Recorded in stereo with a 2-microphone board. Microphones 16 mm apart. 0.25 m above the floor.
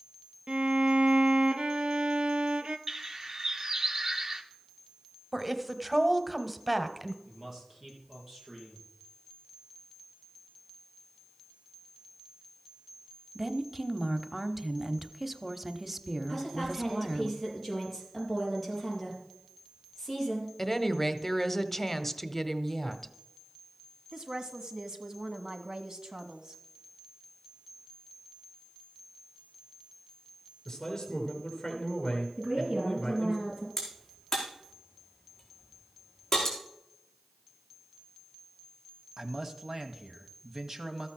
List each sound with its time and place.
0.5 s a violin: 80° right, 0.8 m
2.9 s a bird: 45° right (ahead or behind), 1.4 m
5.3 s a woman speaking: 10° right (ahead or behind), 1.2 m
7.2 s a man speaking: 20° right (ahead or behind), 7.5 m
13.3 s a woman speaking: 20° right (ahead or behind), 1.0 m
16.3 s a woman speaking: 5° right (ahead or behind), 6.5 m
20.6 s a woman speaking: 10° left (ahead or behind), 0.9 m
24.1 s a woman speaking: 55° right (ahead or behind), 1.8 m
30.6 s a man speaking: 35° left (ahead or behind), 4.5 m
32.4 s a woman speaking: 65° right (ahead or behind), 5.5 m
33.8 s a crack: 25° left (ahead or behind), 4 m
39.2 s a man speaking: 30° right (ahead or behind), 1.3 m